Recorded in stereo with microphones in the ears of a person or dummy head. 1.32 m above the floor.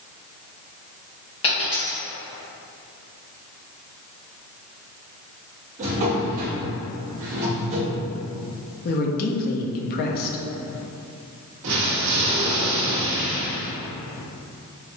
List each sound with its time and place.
1.4 s a dropped coin: 25° left (ahead or behind), 0.9 m
5.8 s a drawer: 40° right (ahead or behind), 0.8 m
8.8 s a woman speaking: 50° left (ahead or behind), 0.6 m
11.6 s an explosion: 85° right, 1.1 m